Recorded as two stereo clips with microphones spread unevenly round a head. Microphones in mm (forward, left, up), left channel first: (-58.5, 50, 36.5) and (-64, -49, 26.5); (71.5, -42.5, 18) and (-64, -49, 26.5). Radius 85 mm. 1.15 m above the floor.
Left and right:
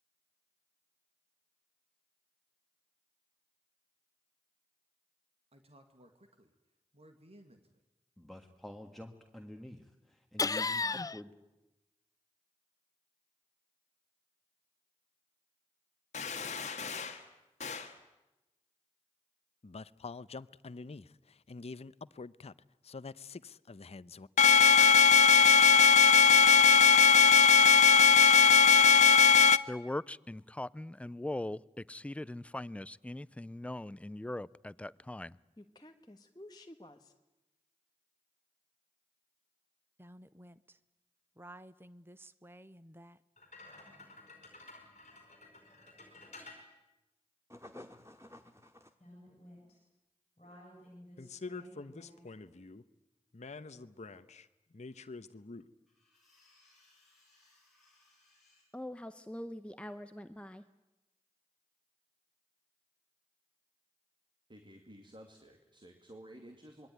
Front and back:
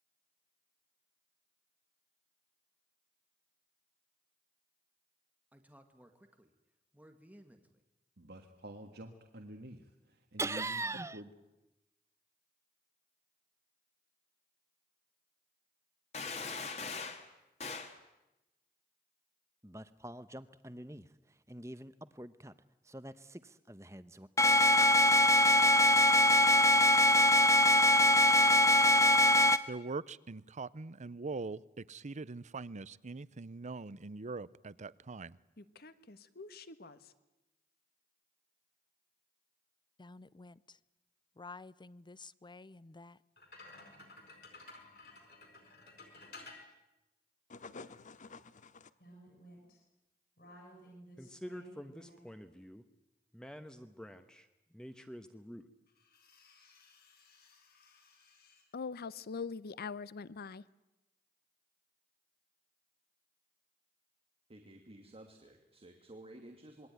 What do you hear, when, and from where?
5.5 s a man speaking: 95° right, 2 m
8.2 s a man speaking: 175° left, 1.7 m
10.4 s laughter: 120° left, 0.6 m
16.1 s a gunshot: 55° left, 1.8 m
19.6 s a man speaking: 105° left, 0.7 m
24.4 s an alarm: 80° left, 0.6 m
29.7 s a man speaking: 165° left, 0.6 m
35.6 s a woman speaking: 20° left, 1.4 m
40.0 s a woman speaking: 35° right, 0.7 m
43.4 s a rattle: 40° left, 4.5 m
47.5 s writing: 15° right, 1.0 m
49.0 s a woman speaking: 30° left, 8 m
51.2 s a man speaking: 90° left, 0.9 m
55.9 s cutlery clinking: 5° right, 6 m
58.7 s a woman speaking: 5° left, 0.6 m
64.5 s a man speaking: 130° right, 2.5 m